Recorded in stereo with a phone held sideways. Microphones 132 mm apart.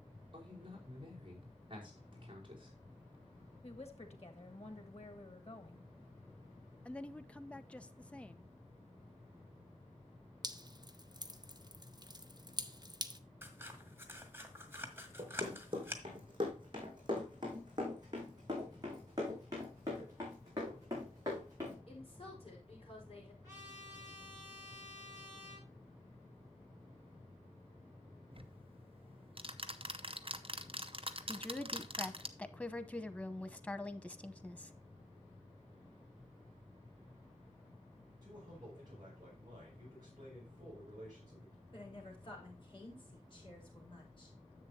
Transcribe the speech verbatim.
Are you not married? Asked the Countess. We whispered together and wondered where we were going. And then he would come back just the same. Insulted because they had... He drew a deep breath that quivered through the room with startling distinctness. To a humble intellect like mine, he would explain in full the relations of it. But I never thought my cane seat chairs were much.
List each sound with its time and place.
0.3 s a man speaking: 40° right (ahead or behind), 4.5 m
3.6 s a woman speaking: 50° left (ahead or behind), 1.6 m
6.8 s a woman speaking: 10° left (ahead or behind), 0.6 m
10.4 s dripping: 30° right (ahead or behind), 0.7 m
13.4 s scissors: 20° right (ahead or behind), 1.6 m
15.2 s running footsteps: 45° right (ahead or behind), 3.5 m; by 21.8 s 25° right (ahead or behind), 7.5 m
21.9 s a woman speaking: 45° left (ahead or behind), 4.5 m
23.4 s a trumpet: 20° right (ahead or behind), 7.5 m
28.3 s ticking: 45° right (ahead or behind), 0.7 m
31.3 s a woman speaking: 10° left (ahead or behind), 0.8 m
38.2 s a man speaking: 30° right (ahead or behind), 6.5 m
41.7 s a woman speaking: 40° left (ahead or behind), 5 m